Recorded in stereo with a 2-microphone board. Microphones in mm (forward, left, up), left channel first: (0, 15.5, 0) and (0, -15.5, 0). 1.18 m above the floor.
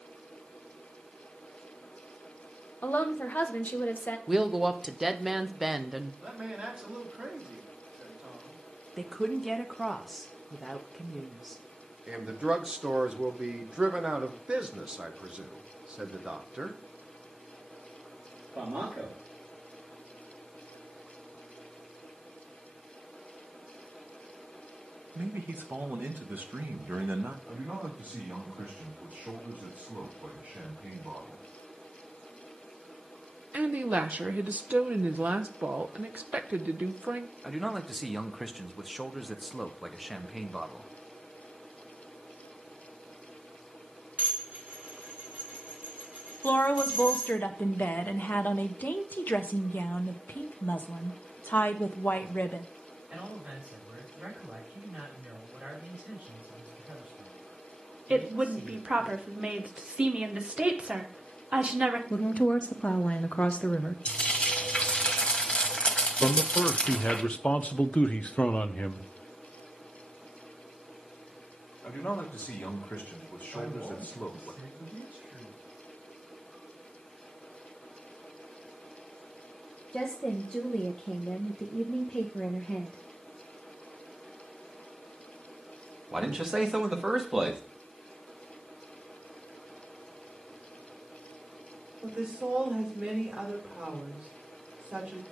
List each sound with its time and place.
2.8 s a woman speaking: 80° left, 1.0 m
4.3 s a woman speaking: 5° right (ahead or behind), 0.6 m
6.2 s a man speaking: 30° right (ahead or behind), 2 m
9.0 s a woman speaking: centre (ahead or behind), 0.9 m
12.1 s a man speaking: 30° right (ahead or behind), 0.9 m
18.6 s a man speaking: 75° right (ahead or behind), 2 m
25.1 s a man speaking: 85° right, 1.0 m
27.5 s a man speaking: 55° right (ahead or behind), 3 m
33.5 s a woman speaking: 55° right (ahead or behind), 0.6 m
37.4 s a man speaking: 5° left (ahead or behind), 0.7 m
44.2 s dishes clattering: 65° right (ahead or behind), 2 m
46.4 s a woman speaking: 90° left, 0.8 m
53.1 s a man speaking: 55° right (ahead or behind), 4.5 m
58.1 s a woman speaking: 40° right (ahead or behind), 0.9 m
62.1 s a woman speaking: 50° left (ahead or behind), 0.6 m
64.0 s frying: 40° left (ahead or behind), 1.3 m
66.2 s a man speaking: 50° left (ahead or behind), 0.6 m
71.8 s a man speaking: 70° left (ahead or behind), 1.5 m
73.5 s a man speaking: 45° right (ahead or behind), 6 m
79.9 s a woman speaking: 35° left (ahead or behind), 0.8 m
86.1 s a man speaking: 20° right (ahead or behind), 1.3 m
92.0 s a woman speaking: 35° right (ahead or behind), 3 m